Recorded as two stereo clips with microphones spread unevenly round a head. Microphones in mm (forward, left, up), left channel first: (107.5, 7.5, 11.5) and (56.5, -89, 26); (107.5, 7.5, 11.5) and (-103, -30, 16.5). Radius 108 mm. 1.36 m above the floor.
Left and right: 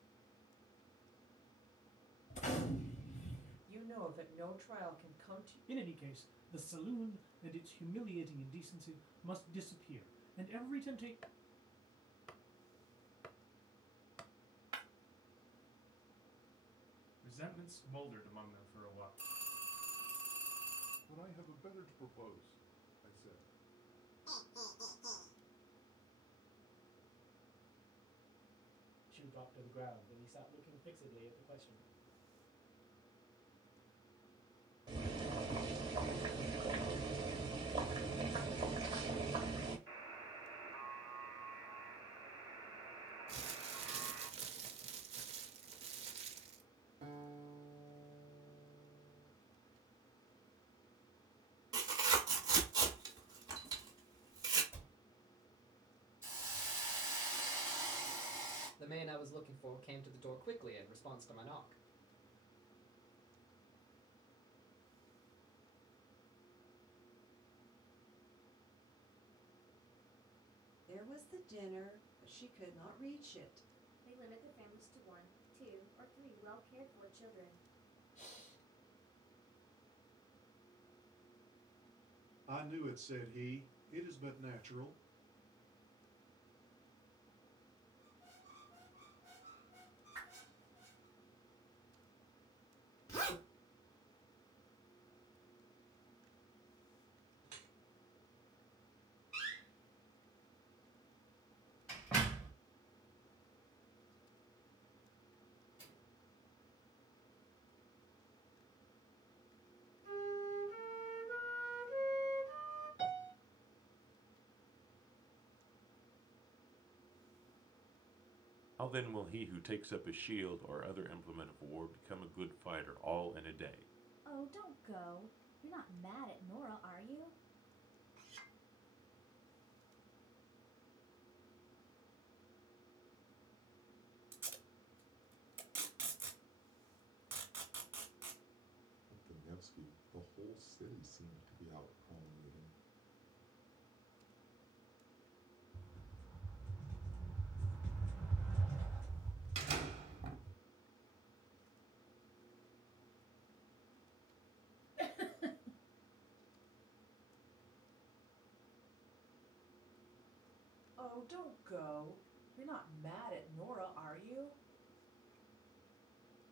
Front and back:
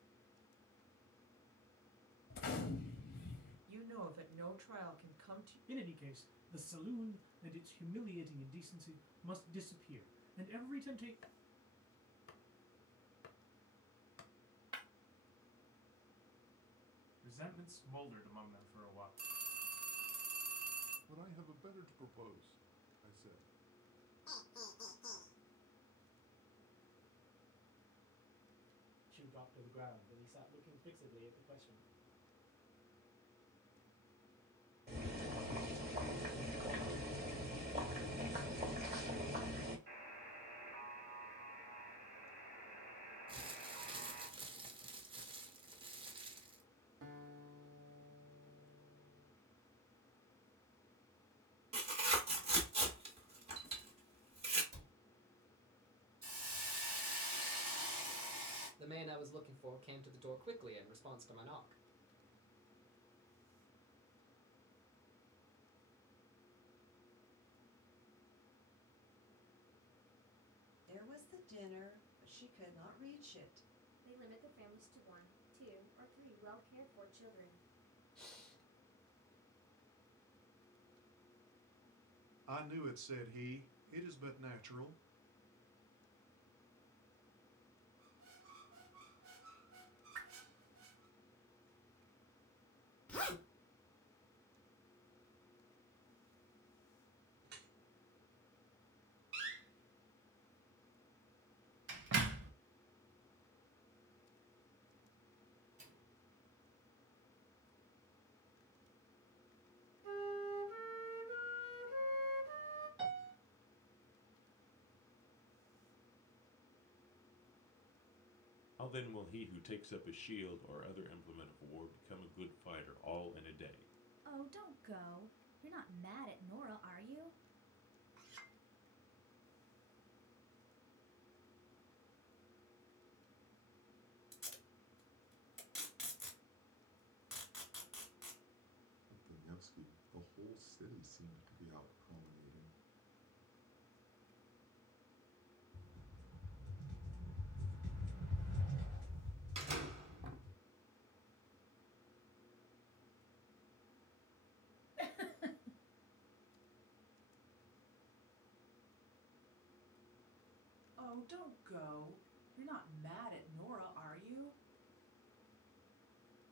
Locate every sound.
2.3 s a gunshot: 60° left, 0.6 m
3.7 s a woman speaking: 160° right, 0.9 m
5.7 s a man speaking: 120° left, 2 m
11.2 s chopping: 10° right, 0.7 m
14.7 s breaking glass: 110° right, 1.0 m
17.2 s a man speaking: 110° left, 1.3 m
19.2 s a phone ringing: 150° left, 0.8 m
21.1 s a man speaking: 125° left, 0.5 m
24.3 s laughter: 90° left, 0.6 m
29.1 s a man speaking: 125° left, 1.3 m
34.9 s boiling: 125° right, 1.3 m
39.9 s a buzzer: 160° left, 1.7 m
43.3 s crumpling: 105° right, 0.6 m
47.0 s a guitar: 145° right, 1.0 m
51.7 s tearing paper: 120° right, 0.9 m
54.7 s a cupboard door: 145° left, 2 m
56.2 s a hiss: 150° left, 2.5 m
58.8 s a man speaking: 125° left, 1.1 m
70.9 s a woman speaking: 125° left, 1.7 m
74.0 s a woman speaking: 145° left, 1.1 m
78.2 s breathing: 95° left, 0.6 m
82.5 s a man speaking: 175° right, 0.9 m
88.0 s a squeak: 165° left, 0.6 m
90.2 s a whoosh: 175° left, 1.7 m
93.1 s a zipper: 90° left, 0.7 m
97.4 s dripping: 125° right, 0.8 m
99.3 s a door slam: 150° left, 0.8 m
105.8 s a microwave: 135° left, 0.9 m
110.0 s a flute: 165° right, 1.1 m
113.0 s a piano: 120° left, 1.9 m
118.8 s a man speaking: 50° right, 0.6 m
124.2 s a woman speaking: 140° left, 0.6 m
128.2 s a clink: 135° right, 0.9 m
134.3 s tape being pulled: 85° right, 1.3 m
139.1 s a man speaking: 145° right, 0.8 m
145.7 s a rattle: 145° left, 2.5 m
149.6 s a door slam: 105° right, 0.9 m
155.0 s a giggle: 95° left, 0.9 m
161.0 s a woman speaking: 145° left, 1.3 m